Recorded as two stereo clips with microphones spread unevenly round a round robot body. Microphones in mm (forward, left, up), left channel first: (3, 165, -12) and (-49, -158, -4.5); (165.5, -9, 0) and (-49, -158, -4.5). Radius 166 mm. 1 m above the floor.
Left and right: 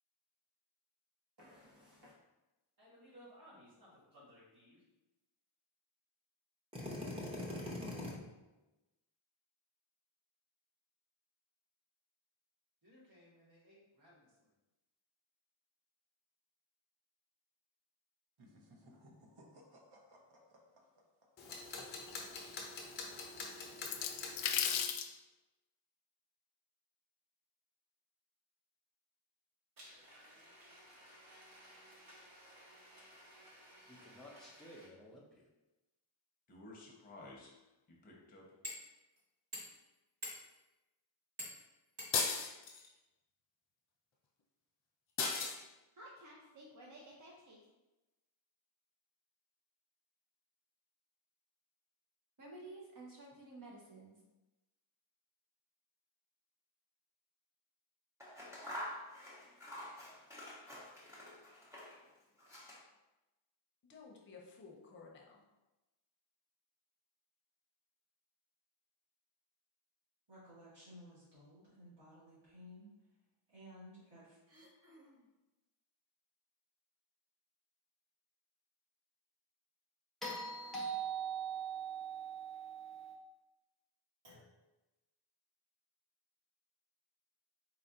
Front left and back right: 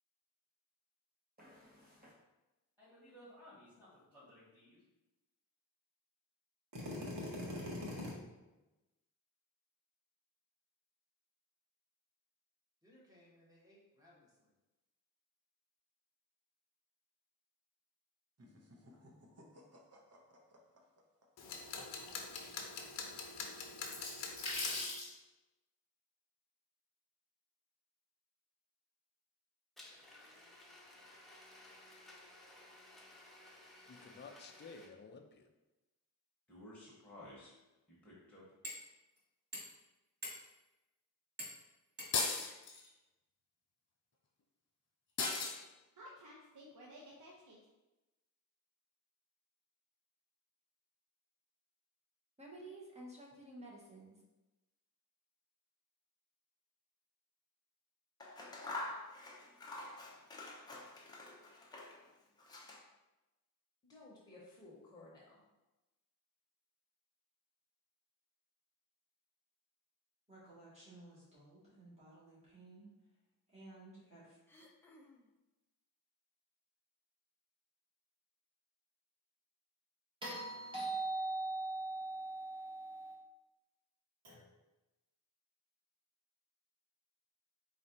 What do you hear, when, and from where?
1.4 s footsteps: 95° right, 1.6 m
2.8 s a man speaking: 65° right, 2 m
6.7 s a drill: 175° right, 0.7 m
12.8 s a man speaking: 70° right, 1.5 m
18.4 s laughter: 115° right, 0.9 m
21.4 s ticking: 25° left, 0.7 m
23.9 s a splash: 110° left, 0.5 m
29.8 s a blender: 55° right, 1.0 m
33.9 s a man speaking: 5° right, 0.5 m
36.5 s a man speaking: 115° left, 0.8 m
38.6 s hammering: 95° right, 1.9 m
42.1 s breaking glass: 50° left, 1.3 m
46.0 s a woman speaking: 140° right, 0.6 m
52.4 s a woman speaking: 85° right, 1.0 m
58.2 s scissors: 25° right, 0.7 m
63.8 s a woman speaking: 105° left, 0.7 m
70.3 s a woman speaking: 80° right, 2 m
74.5 s throat clearing: 50° right, 0.7 m
80.2 s a doorbell: 165° left, 0.6 m
84.2 s a clunk: 120° right, 1.6 m